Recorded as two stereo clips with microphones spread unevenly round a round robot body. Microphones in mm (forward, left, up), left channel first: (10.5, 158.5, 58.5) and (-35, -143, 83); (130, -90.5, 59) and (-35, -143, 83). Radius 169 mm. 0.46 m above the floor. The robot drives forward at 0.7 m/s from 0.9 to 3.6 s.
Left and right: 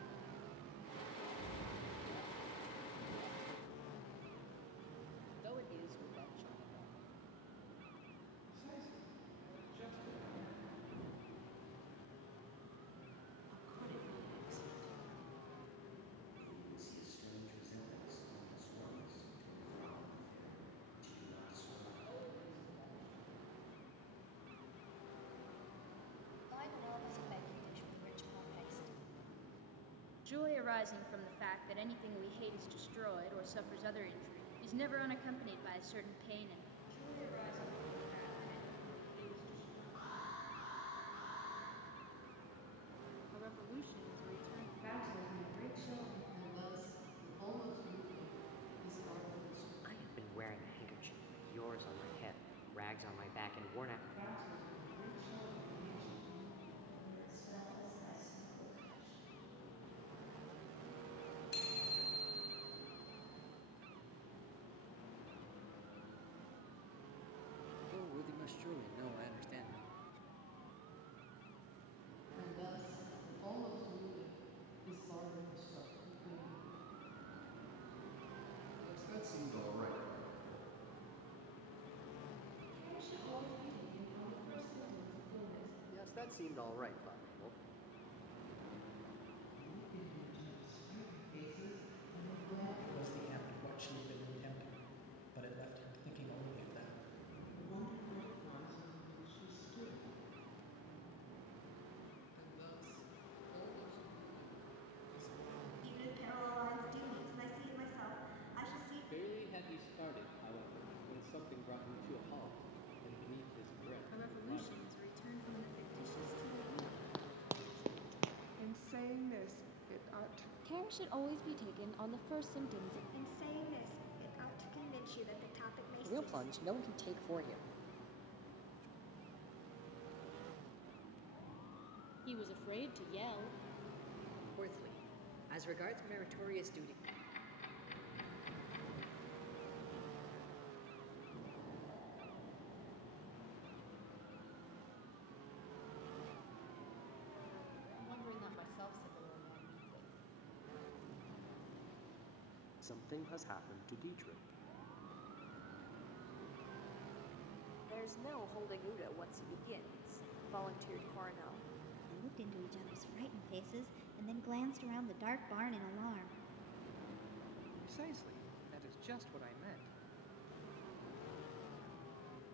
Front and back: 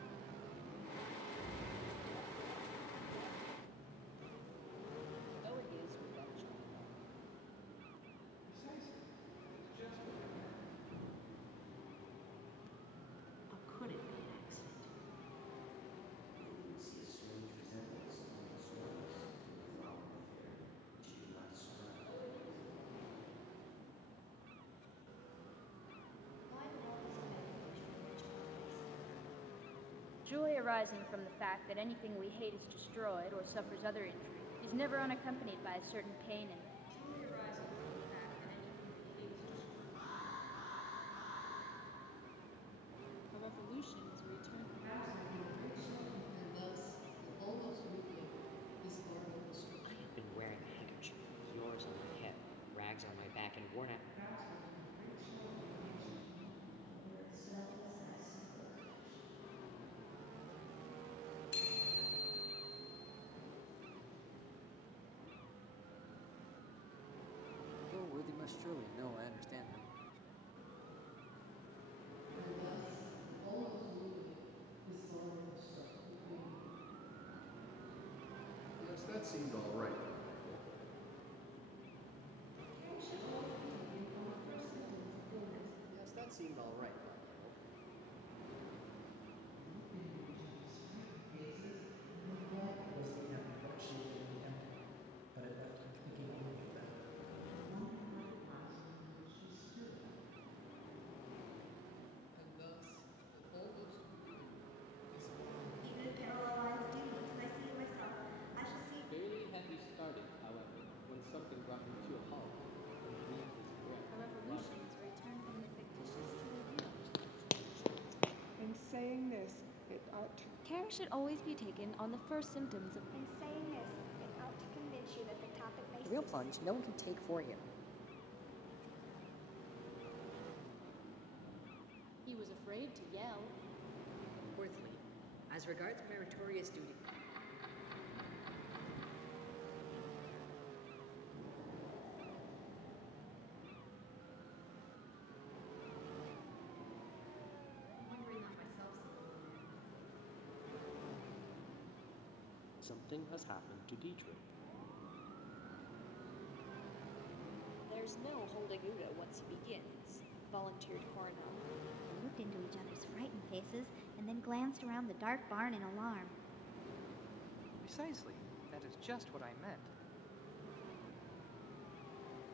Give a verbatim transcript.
Though it is revenge on the law. Precisely. Just But could it be an accident? Who is this strange resemblance among the swarms and the flower of the fair which you do not describe? Oh, it is the law. Five laws of etiquette from which are based. Joy arising from the fact that anything we hate is destroyed or suffers other injury is never unaccompanied by a certain pain and joy arising from the fact that anything we hate is destroyed. A revolution is a return back to the direction, and thus the logos utopia is artificial. I have been wearing a handkerchief, yours on my head, rags on my back, and worn out back to the direction of nature, where itself is thy simple expression. Oh, worthy must surely know I understand now. And thus, logos utopia is artificial between. Yes, that seemed all right. Caption all three begin from the first sentence of Gomez. Yes, that seemed all right, Father Wolf. The look in each of the stricken faces, and I'm glad it was the end of what she had been intending, but it left him thinking only of that. The wonderful horizon on which she stood. And thus, the logos utopia is artificial. Even if parallel lines do meet, and I see in myself, I shall see. Barely had he started, however, when something brought him to a halt and beneath his breath. A revolution is a return from the fictitious to the real. In saying this, it ought to. Care should always be taken on the first symptoms of. In saying this, it ought to convince you that the topic may. The real plunge no one can take for you. He was afraid to yell. Fourthly, as regards meritorious duty. I'm wondering that myself, said the little man meekly. Something has happened to Dietrich. There's no holding Udo once he begins, volunteered Coronel. They looked into each other's frightened faces and then glanced around the dark barn in alarm. Precisely. That is just what I meant.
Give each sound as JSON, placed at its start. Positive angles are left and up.
{"t": 1.4, "sound": "an explosion", "azimuth_deg": 65, "distance_m": 7.0}
{"t": 5.4, "sound": "a man speaking", "azimuth_deg": -150, "distance_m": 1.2}
{"t": 8.5, "sound": "a man speaking", "azimuth_deg": -20, "distance_m": 7.0}
{"t": 13.5, "sound": "a woman speaking", "azimuth_deg": -65, "distance_m": 4.0}
{"t": 16.4, "sound": "a man speaking", "azimuth_deg": 60, "distance_m": 8.0}
{"t": 22.0, "sound": "a man speaking", "azimuth_deg": 10, "distance_m": 4.0}
{"t": 26.5, "sound": "a woman speaking", "azimuth_deg": 75, "distance_m": 2.5}
{"t": 30.3, "sound": "a woman speaking", "azimuth_deg": -75, "distance_m": 1.0}
{"t": 36.9, "sound": "a woman speaking", "azimuth_deg": 20, "distance_m": 4.5}
{"t": 40.0, "sound": "an alarm", "azimuth_deg": 35, "distance_m": 7.5}
{"t": 43.3, "sound": "a woman speaking", "azimuth_deg": -10, "distance_m": 1.1}
{"t": 44.8, "sound": "a woman speaking", "azimuth_deg": 170, "distance_m": 10.0}
{"t": 46.3, "sound": "a woman speaking", "azimuth_deg": -15, "distance_m": 4.5}
{"t": 49.8, "sound": "a man speaking", "azimuth_deg": 5, "distance_m": 1.7}
{"t": 54.1, "sound": "a woman speaking", "azimuth_deg": -170, "distance_m": 9.0}
{"t": 56.9, "sound": "a woman speaking", "azimuth_deg": 110, "distance_m": 8.0}
{"t": 61.5, "sound": "a bicycle bell", "azimuth_deg": 25, "distance_m": 5.0}
{"t": 67.9, "sound": "a man speaking", "azimuth_deg": -100, "distance_m": 1.1}
{"t": 72.4, "sound": "a woman speaking", "azimuth_deg": 170, "distance_m": 4.5}
{"t": 78.8, "sound": "a man speaking", "azimuth_deg": -65, "distance_m": 6.0}
{"t": 82.7, "sound": "a woman speaking", "azimuth_deg": -135, "distance_m": 9.0}
{"t": 85.9, "sound": "a man speaking", "azimuth_deg": 160, "distance_m": 1.7}
{"t": 89.6, "sound": "a woman speaking", "azimuth_deg": 135, "distance_m": 5.0}
{"t": 92.8, "sound": "a man speaking", "azimuth_deg": 145, "distance_m": 4.0}
{"t": 97.6, "sound": "a woman speaking", "azimuth_deg": 150, "distance_m": 6.5}
{"t": 102.3, "sound": "a woman speaking", "azimuth_deg": 35, "distance_m": 3.0}
{"t": 105.8, "sound": "a woman speaking", "azimuth_deg": -150, "distance_m": 4.0}
{"t": 109.1, "sound": "a man speaking", "azimuth_deg": 35, "distance_m": 1.4}
{"t": 114.1, "sound": "a woman speaking", "azimuth_deg": 100, "distance_m": 1.3}
{"t": 116.8, "sound": "running footsteps", "azimuth_deg": 0, "distance_m": 1.0}
{"t": 118.6, "sound": "a woman speaking", "azimuth_deg": -120, "distance_m": 1.0}
{"t": 120.7, "sound": "a woman speaking", "azimuth_deg": -35, "distance_m": 0.7}
{"t": 123.1, "sound": "a woman speaking", "azimuth_deg": 105, "distance_m": 1.7}
{"t": 126.0, "sound": "a man speaking", "azimuth_deg": -25, "distance_m": 0.8}
{"t": 132.3, "sound": "a woman speaking", "azimuth_deg": 130, "distance_m": 0.9}
{"t": 134.6, "sound": "a man speaking", "azimuth_deg": -160, "distance_m": 1.5}
{"t": 137.0, "sound": "ticking", "azimuth_deg": 130, "distance_m": 1.8}
{"t": 141.3, "sound": "an explosion", "azimuth_deg": 155, "distance_m": 5.5}
{"t": 148.0, "sound": "a woman speaking", "azimuth_deg": 155, "distance_m": 2.5}
{"t": 152.8, "sound": "a woman speaking", "azimuth_deg": 15, "distance_m": 1.2}
{"t": 157.8, "sound": "a woman speaking", "azimuth_deg": 5, "distance_m": 0.9}
{"t": 162.1, "sound": "a woman speaking", "azimuth_deg": -65, "distance_m": 0.7}
{"t": 167.8, "sound": "a man speaking", "azimuth_deg": -65, "distance_m": 0.9}